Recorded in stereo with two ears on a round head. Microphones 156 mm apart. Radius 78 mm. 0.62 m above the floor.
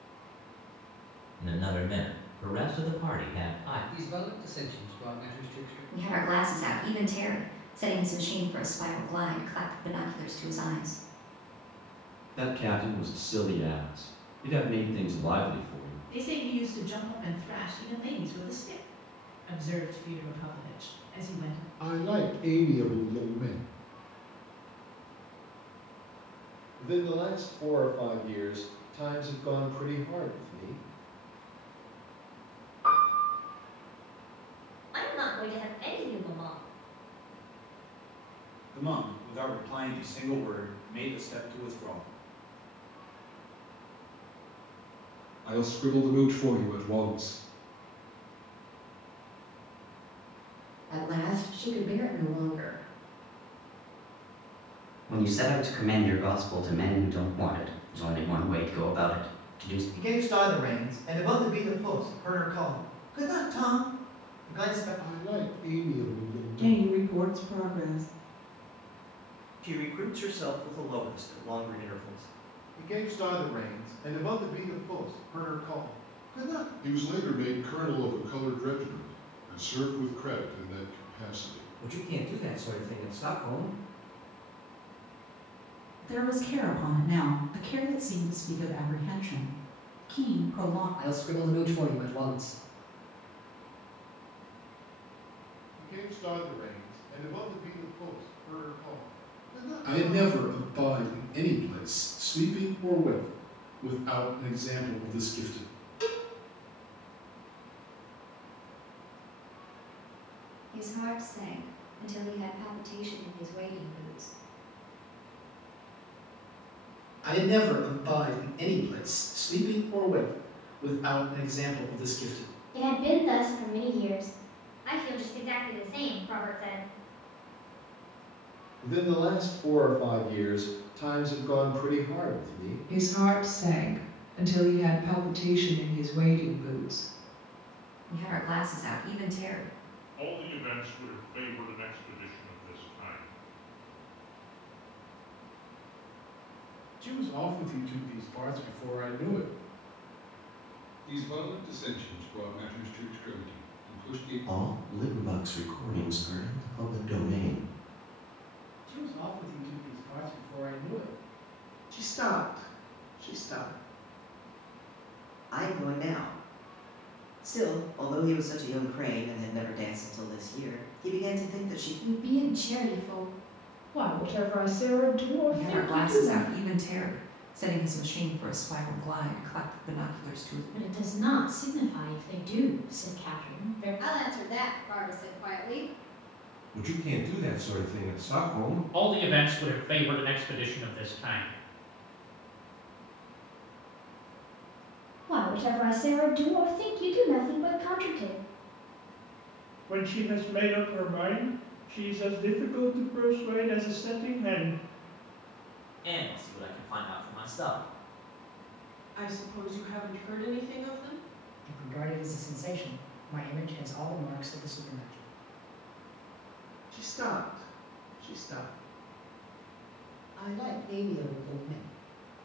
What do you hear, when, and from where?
1.4 s a man speaking: 55° right (ahead or behind), 1.9 m
3.9 s a man speaking: 55° right (ahead or behind), 1.9 m
5.9 s a woman speaking: 35° right (ahead or behind), 0.8 m
12.4 s a man speaking: 5° right (ahead or behind), 1.8 m
16.1 s a woman speaking: 60° right (ahead or behind), 1.8 m
21.8 s a man speaking: 5° right (ahead or behind), 0.6 m
26.8 s a man speaking: 40° right (ahead or behind), 1.0 m
32.8 s a piano: 30° right (ahead or behind), 1.0 m
34.9 s a woman speaking: 10° right (ahead or behind), 1.5 m
38.7 s a man speaking: centre (ahead or behind), 1.1 m
45.5 s a man speaking: 30° right (ahead or behind), 1.2 m
50.9 s a woman speaking: 15° right (ahead or behind), 1.4 m
55.1 s a man speaking: 10° right (ahead or behind), 1.6 m
59.9 s a man speaking: 15° right (ahead or behind), 1.6 m
65.0 s a man speaking: 20° left (ahead or behind), 0.6 m
66.6 s a woman speaking: 45° right (ahead or behind), 1.2 m
69.6 s a man speaking: 10° right (ahead or behind), 0.7 m
72.8 s a man speaking: 10° left (ahead or behind), 0.9 m
76.8 s a man speaking: 15° right (ahead or behind), 1.3 m
81.8 s a man speaking: 40° right (ahead or behind), 1.0 m
86.0 s a woman speaking: 10° left (ahead or behind), 0.9 m
91.0 s a man speaking: 15° left (ahead or behind), 0.6 m
95.8 s a man speaking: 30° left (ahead or behind), 0.9 m
99.8 s a man speaking: 55° right (ahead or behind), 1.5 m
106.0 s a cowbell: 50° left (ahead or behind), 0.8 m
110.7 s a woman speaking: 50° right (ahead or behind), 0.9 m
117.2 s a man speaking: 15° right (ahead or behind), 1.4 m
122.7 s a woman speaking: 20° left (ahead or behind), 0.9 m
124.8 s a woman speaking: 25° left (ahead or behind), 1.0 m
128.8 s a man speaking: 20° left (ahead or behind), 0.7 m
132.9 s a woman speaking: 35° right (ahead or behind), 1.4 m
138.1 s a woman speaking: 70° right (ahead or behind), 1.8 m
140.2 s a man speaking: 30° left (ahead or behind), 1.1 m
147.0 s a man speaking: 25° left (ahead or behind), 1.0 m
151.1 s a man speaking: 25° left (ahead or behind), 0.9 m
154.5 s a man speaking: 15° right (ahead or behind), 1.2 m
158.9 s a man speaking: 70° right (ahead or behind), 1.7 m
161.9 s a woman speaking: 20° left (ahead or behind), 0.7 m
165.5 s a man speaking: 20° left (ahead or behind), 0.6 m
172.0 s a woman speaking: 30° right (ahead or behind), 1.0 m
173.9 s a woman speaking: 35° left (ahead or behind), 0.7 m
175.5 s a woman speaking: 25° right (ahead or behind), 0.6 m
180.7 s a woman speaking: 35° left (ahead or behind), 0.9 m
184.0 s a woman speaking: 35° left (ahead or behind), 0.7 m
186.7 s a man speaking: 40° right (ahead or behind), 0.7 m
188.9 s a man speaking: 15° right (ahead or behind), 0.8 m
195.3 s a woman speaking: 30° right (ahead or behind), 0.7 m
199.9 s a woman speaking: 20° right (ahead or behind), 0.5 m
206.0 s a man speaking: 20° left (ahead or behind), 0.9 m
209.2 s a woman speaking: 60° right (ahead or behind), 1.8 m
211.7 s a man speaking: 20° right (ahead or behind), 1.2 m
216.9 s a woman speaking: 25° right (ahead or behind), 0.6 m
220.4 s a man speaking: centre (ahead or behind), 1.2 m